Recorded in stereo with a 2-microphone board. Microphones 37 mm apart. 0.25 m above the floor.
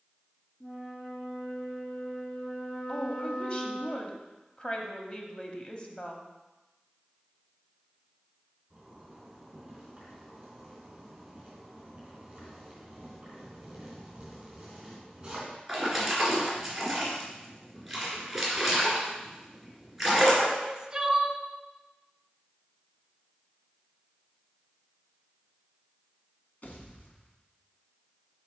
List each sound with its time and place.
0.6 s a flute: 60° left (ahead or behind), 3.5 m
2.9 s a woman speaking: 30° left (ahead or behind), 1.0 m
8.7 s a zipper: 25° right (ahead or behind), 3 m
15.7 s a splash: centre (ahead or behind), 2 m
20.6 s crying: 20° right (ahead or behind), 0.7 m
26.6 s a pop: 60° left (ahead or behind), 1.6 m